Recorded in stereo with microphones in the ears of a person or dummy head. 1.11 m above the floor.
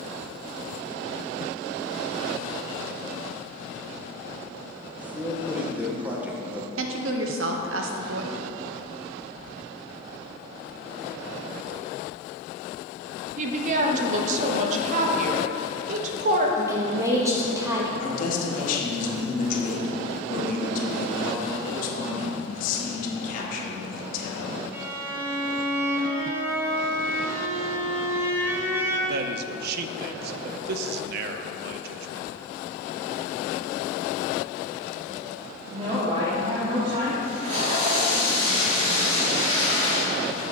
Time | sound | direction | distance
5.0 | a man speaking | 15° right (ahead or behind) | 0.8 m
6.8 | a woman speaking | 70° right (ahead or behind) | 0.7 m
13.4 | a woman speaking | 50° right (ahead or behind) | 0.8 m
16.6 | a woman speaking | 10° right (ahead or behind) | 1.0 m
18.0 | a man speaking | 45° left (ahead or behind) | 1.7 m
24.7 | a violin | 15° right (ahead or behind) | 1.0 m
29.1 | a man speaking | 65° right (ahead or behind) | 0.5 m
35.7 | a woman speaking | 20° right (ahead or behind) | 1.1 m
37.2 | tape being pulled | 40° right (ahead or behind) | 1.7 m